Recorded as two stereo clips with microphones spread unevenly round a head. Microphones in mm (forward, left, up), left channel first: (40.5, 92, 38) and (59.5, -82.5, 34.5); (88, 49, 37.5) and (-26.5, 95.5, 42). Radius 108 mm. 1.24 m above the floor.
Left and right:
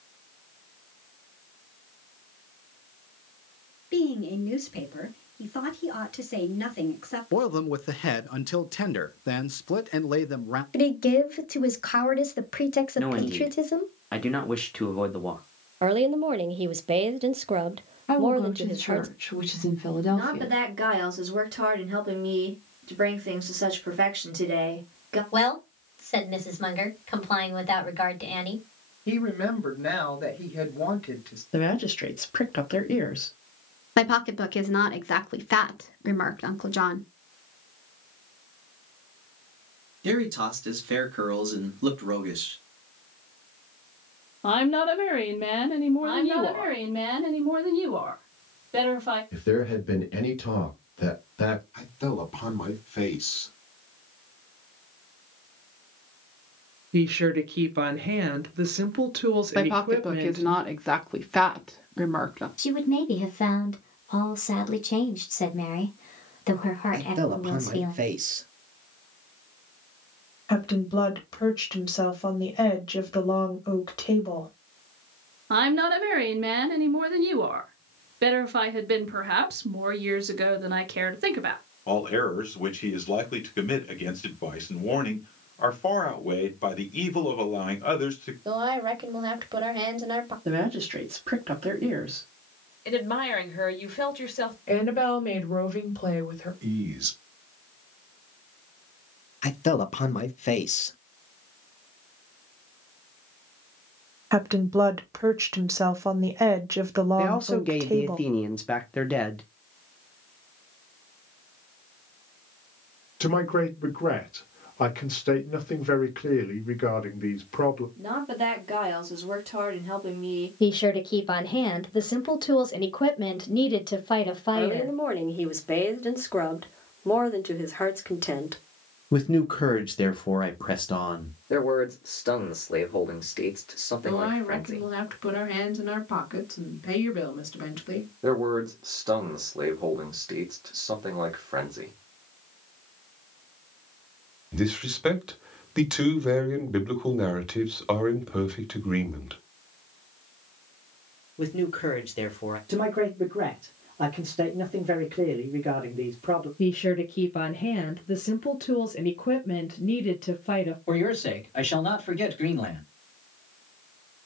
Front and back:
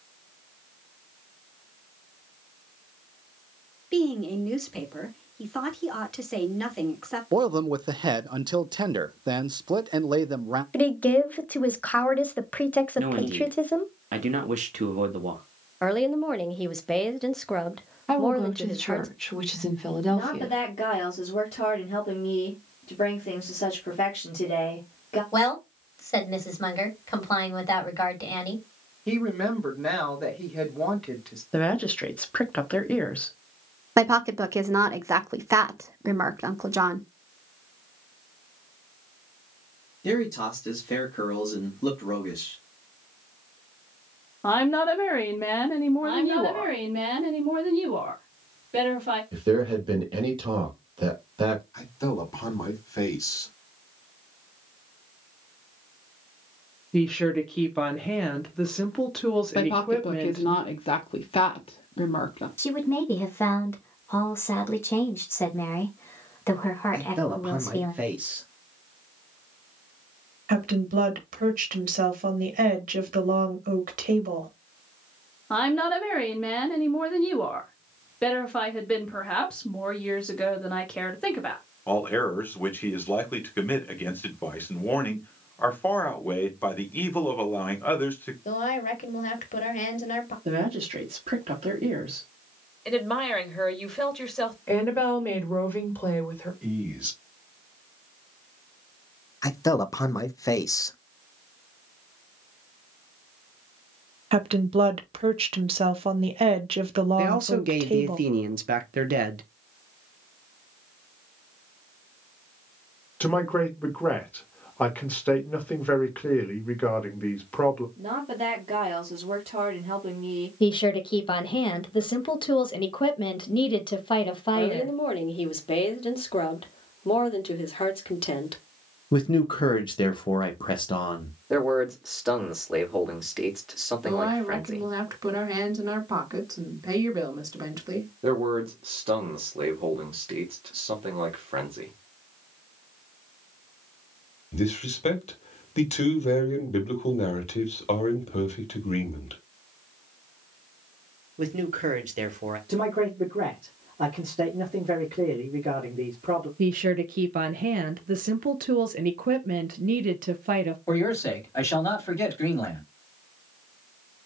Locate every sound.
3.9 s a woman speaking: 65° left, 2 m
7.3 s a man speaking: 100° left, 0.5 m
10.7 s a woman speaking: 55° left, 0.9 m
13.0 s a man speaking: straight behind, 0.9 m
15.8 s a woman speaking: 105° right, 0.5 m
18.1 s a woman speaking: 65° left, 2.0 m
20.1 s a woman speaking: 70° right, 1.4 m
25.3 s a woman speaking: 40° left, 2.5 m
29.1 s a woman speaking: 65° left, 1.9 m
31.5 s a woman speaking: 55° left, 1.0 m
34.0 s a woman speaking: 90° left, 0.8 m
40.0 s a man speaking: 95° right, 1.5 m
44.4 s a woman speaking: 45° left, 0.7 m
46.0 s a woman speaking: 160° right, 1.9 m
49.3 s a man speaking: 105° left, 1.4 m
51.7 s a man speaking: 40° left, 2.5 m
56.9 s a woman speaking: 110° right, 1.0 m
59.5 s a woman speaking: 10° left, 0.9 m
62.6 s a woman speaking: 50° left, 1.4 m
66.9 s a man speaking: 120° right, 0.9 m
70.5 s a woman speaking: 165° left, 1.3 m
75.5 s a woman speaking: 105° right, 0.8 m
81.9 s a man speaking: 50° left, 1.6 m
88.5 s a woman speaking: 20° right, 1.4 m
90.5 s a woman speaking: 145° right, 1.6 m
92.8 s a woman speaking: 65° left, 2.5 m
94.7 s a woman speaking: 50° left, 2.5 m
96.6 s a man speaking: 120° right, 1.7 m
99.4 s a man speaking: 45° left, 0.6 m
104.3 s a woman speaking: 155° right, 0.5 m
107.2 s a man speaking: straight behind, 0.5 m
113.2 s a man speaking: 55° left, 2 m
118.0 s a woman speaking: 145° right, 1.7 m
120.6 s a woman speaking: 30° left, 1.2 m
124.5 s a woman speaking: 20° left, 1.5 m
129.1 s a man speaking: 30° left, 0.8 m
131.5 s a man speaking: 70° left, 2 m
134.0 s a woman speaking: 95° left, 2 m
138.2 s a man speaking: 155° right, 1.3 m
144.5 s a man speaking: straight ahead, 1.6 m
151.4 s a man speaking: 155° left, 1.2 m
152.7 s a man speaking: 145° right, 1.7 m
156.6 s a woman speaking: 155° left, 0.5 m
160.9 s a man speaking: 45° left, 2.5 m